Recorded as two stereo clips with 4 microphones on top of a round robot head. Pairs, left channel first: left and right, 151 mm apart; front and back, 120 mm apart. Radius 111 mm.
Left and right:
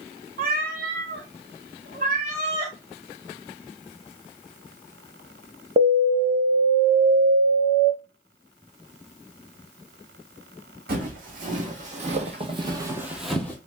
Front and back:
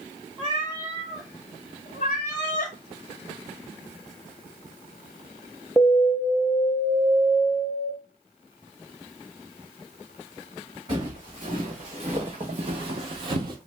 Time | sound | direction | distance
0.4 | a cat meowing | 115° right | 0.9 m
5.8 | an alarm | 95° right | 0.8 m
10.9 | footsteps | 110° right | 1.5 m